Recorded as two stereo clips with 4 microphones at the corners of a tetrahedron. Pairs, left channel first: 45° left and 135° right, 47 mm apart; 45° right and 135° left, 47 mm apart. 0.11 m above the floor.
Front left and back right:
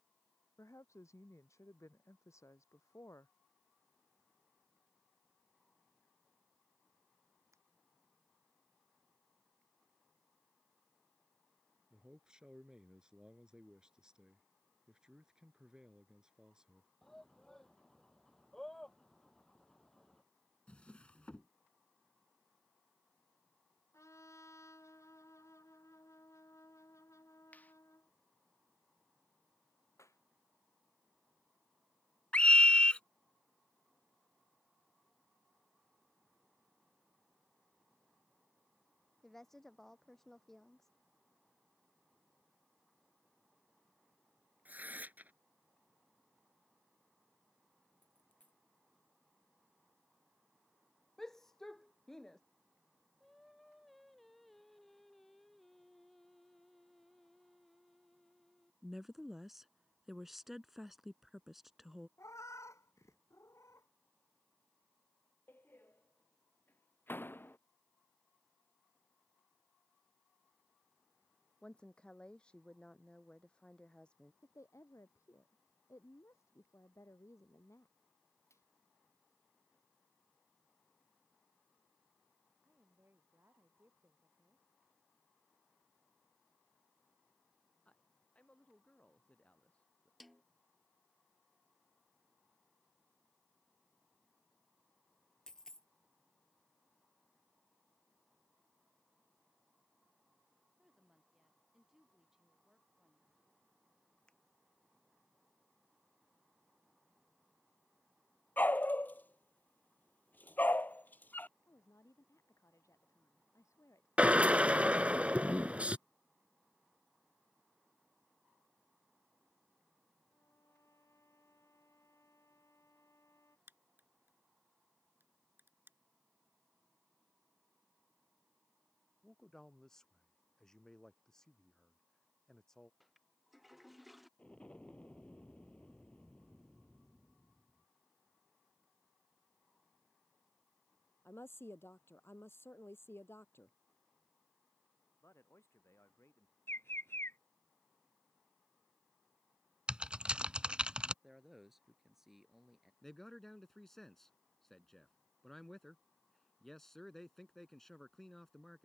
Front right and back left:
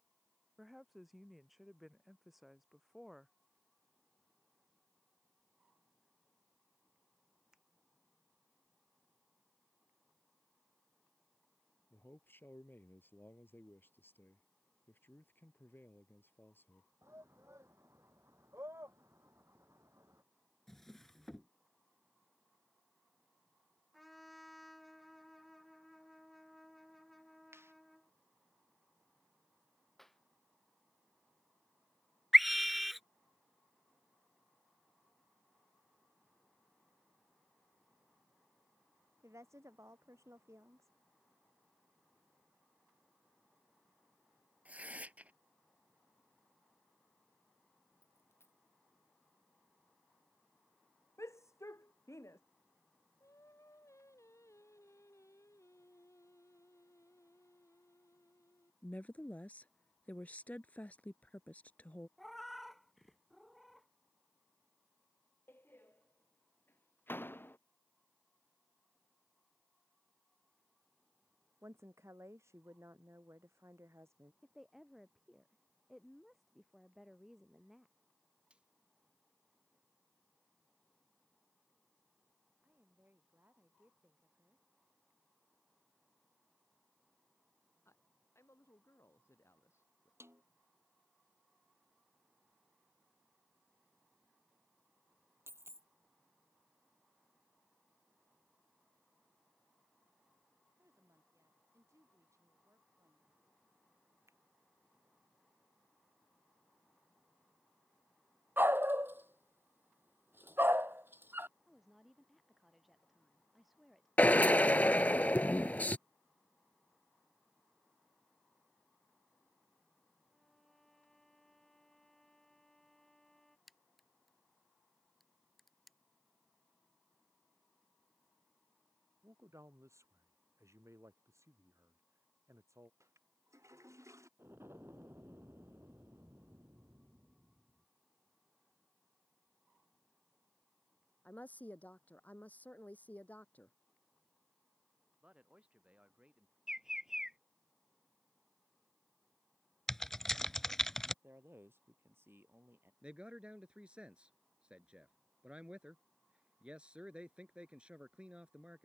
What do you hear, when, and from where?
0.6 s a woman speaking: 50° left
7.5 s a finger snap: 145° right
11.9 s a man speaking: 65° right
17.0 s a shout: 125° left
20.7 s a drawer: 30° left
23.9 s a trumpet: 45° left
27.5 s a clap: 105° left
30.0 s a clap: 40° left
32.3 s a scream: 55° left
39.2 s a woman speaking: 130° left
44.6 s tearing paper: 175° right
48.0 s a dropped coin: 10° right
51.2 s a shout: 35° right
53.2 s singing: 40° right
58.8 s a woman speaking: 55° right
62.2 s a cat meowing: 45° left
65.5 s a door slam: straight ahead
71.6 s a woman speaking: 115° left
74.4 s a woman speaking: 50° left
78.5 s frying: 70° left
82.6 s a woman speaking: 175° right
87.8 s a man speaking: 15° right
90.2 s a snare drum: 135° left
95.5 s a dropped coin: 120° left
100.8 s a woman speaking: 145° left
104.3 s a finger snap: 120° left
108.6 s a dog barking: 95° left
111.7 s a woman speaking: 50° left
114.2 s a drill: 80° right
120.3 s a violin: 40° left
123.7 s a crack: 135° right
129.2 s a man speaking: 125° left
133.0 s a toilet flushing: 140° left
134.4 s an explosion: 110° left
141.2 s a woman speaking: 10° left
145.2 s a man speaking: 70° left
146.7 s a bird: 60° left
149.9 s typing on a keyboard: 115° right
151.2 s a man speaking: 145° left
153.0 s a man speaking: 120° left